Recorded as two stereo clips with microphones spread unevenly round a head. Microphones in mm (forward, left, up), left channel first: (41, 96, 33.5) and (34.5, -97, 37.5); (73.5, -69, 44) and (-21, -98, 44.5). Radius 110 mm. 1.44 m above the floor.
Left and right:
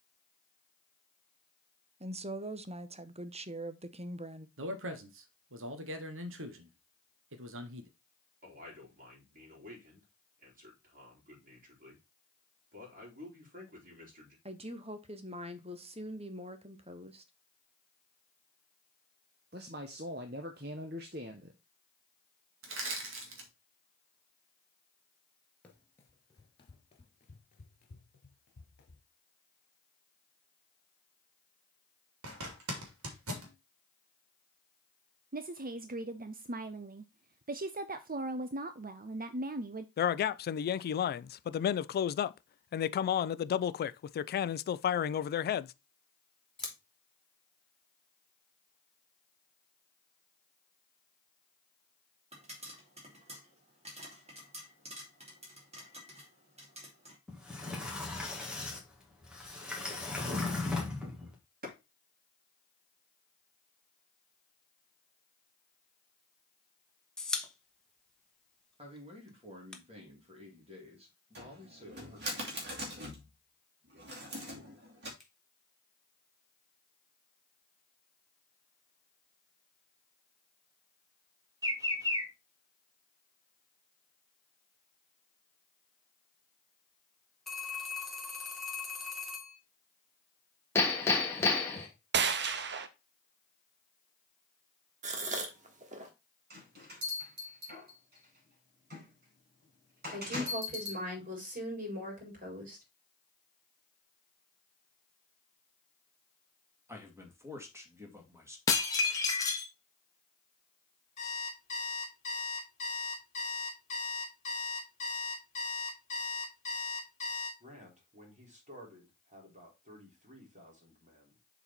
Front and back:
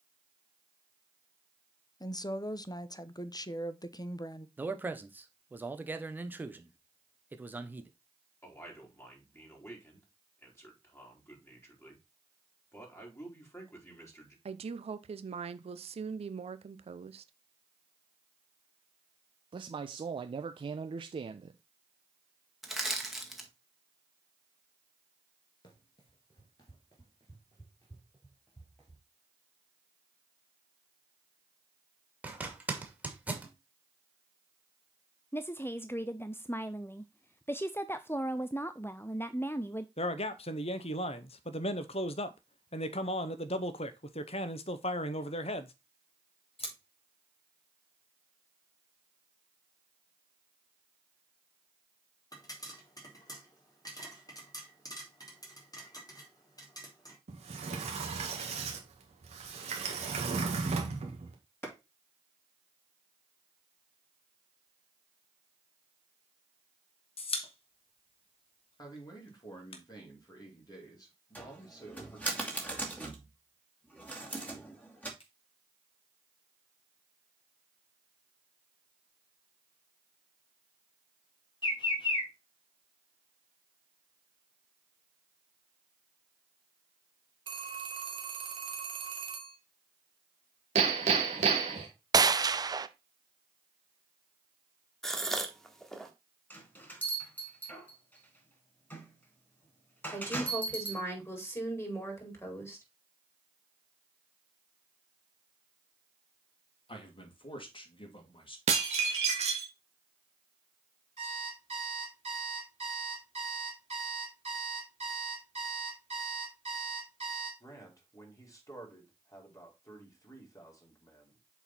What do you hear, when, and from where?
2.0 s a woman speaking: 35° right, 0.6 m
4.6 s a man speaking: 90° right, 1.1 m
8.4 s a man speaking: 45° right, 3.5 m
14.4 s a woman speaking: 155° right, 0.7 m
19.5 s a man speaking: 135° right, 0.5 m
22.6 s crushing: 75° right, 2.0 m
25.6 s running footsteps: 10° left, 1.8 m; by 29.1 s 105° left, 2 m
32.2 s a zipper: 85° right, 2.5 m
35.3 s a woman speaking: 50° right, 0.5 m
40.0 s a man speaking: 50° left, 0.5 m
46.6 s scissors: straight ahead, 3 m
52.3 s a pop: 35° right, 3 m
57.3 s a sliding door: 175° right, 1.5 m
61.6 s a clap: 50° right, 3 m
67.2 s a pop: straight ahead, 1.1 m
68.8 s a man speaking: 30° right, 2.5 m
71.3 s a cupboard door: 55° right, 2.5 m
75.2 s a finger snap: straight ahead, 3.5 m
81.6 s a bird: 20° right, 3 m
87.5 s a phone ringing: straight behind, 0.9 m
90.8 s hammering: 170° left, 1.3 m
92.1 s a gunshot: 115° right, 0.7 m
95.0 s a gasp: 65° right, 1.2 m
96.5 s a bell: 55° right, 4 m
100.1 s a woman speaking: 45° right, 4.5 m
106.9 s a man speaking: 15° right, 2.5 m
108.7 s dishes clattering: 165° left, 1.0 m
111.2 s an alarm clock: 150° left, 2.5 m
117.6 s a man speaking: 40° right, 3.5 m